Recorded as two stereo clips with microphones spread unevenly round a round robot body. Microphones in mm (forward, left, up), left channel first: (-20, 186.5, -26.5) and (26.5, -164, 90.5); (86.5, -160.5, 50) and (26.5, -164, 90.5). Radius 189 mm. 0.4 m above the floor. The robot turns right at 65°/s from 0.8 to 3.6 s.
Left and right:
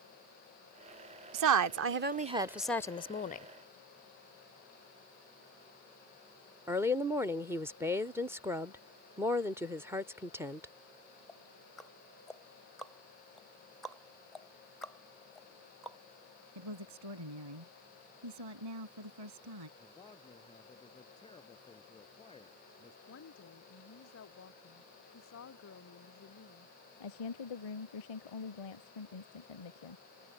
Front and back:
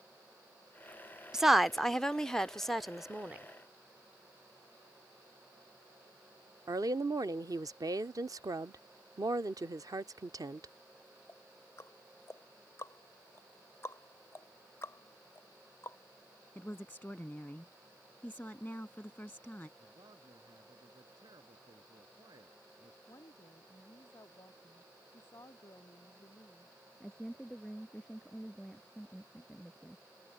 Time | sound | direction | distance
1.3 | a woman speaking | 55° right | ?
6.7 | a woman speaking | 155° left | ?
11.3 | ticking | 15° left | ?
16.6 | a woman speaking | 55° right | ?
19.8 | a man speaking | 175° left | ?
23.1 | a woman speaking | 45° left | ?
27.0 | a woman speaking | 90° left | ?